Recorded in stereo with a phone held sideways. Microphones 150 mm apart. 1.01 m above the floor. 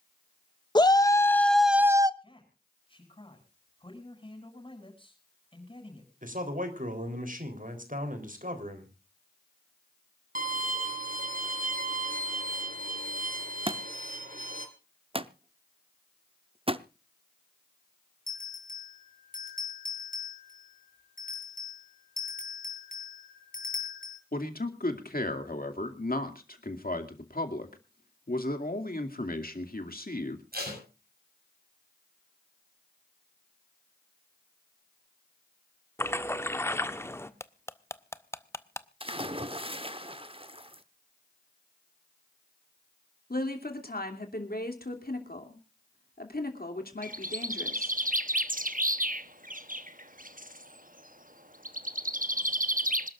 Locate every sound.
0.8 s a shout: 30° left (ahead or behind), 1.0 m; by 2.1 s 25° right (ahead or behind), 0.6 m
2.2 s a man speaking: 35° left (ahead or behind), 8 m
6.2 s a man speaking: 60° right (ahead or behind), 3.5 m
10.3 s a violin: 60° right (ahead or behind), 2.5 m
13.7 s a thud: 35° right (ahead or behind), 0.6 m
18.3 s a bell: 60° left (ahead or behind), 5.5 m
24.3 s a man speaking: 70° left (ahead or behind), 2.5 m
30.5 s tape being pulled: 85° right, 7 m
36.0 s a splash: 15° left (ahead or behind), 1.0 m
37.4 s cutlery clinking: 15° left (ahead or behind), 0.6 m
39.0 s a splash: 35° right (ahead or behind), 1.1 m
43.3 s a woman speaking: 80° left, 3 m
47.0 s a bird: 60° right (ahead or behind), 1.0 m